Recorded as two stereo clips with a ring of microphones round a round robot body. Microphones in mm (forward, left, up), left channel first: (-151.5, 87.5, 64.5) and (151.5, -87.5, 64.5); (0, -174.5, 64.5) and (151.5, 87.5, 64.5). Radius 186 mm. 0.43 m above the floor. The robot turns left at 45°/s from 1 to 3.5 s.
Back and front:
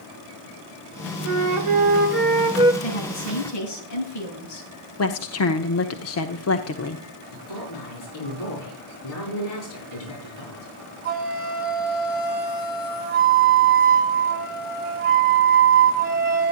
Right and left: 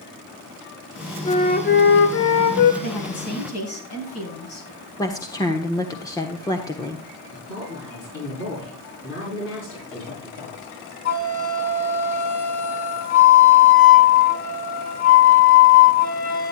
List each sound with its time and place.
1.2 s a flute: 45° right, 1.8 m; by 2.7 s 110° right, 1.8 m
2.8 s a woman speaking: 140° right, 5 m; by 4.7 s 170° right, 5 m
5.0 s a woman speaking: 165° left, 1.1 m
7.3 s a woman speaking: 175° right, 7.5 m
11.1 s a flute: 95° right, 3 m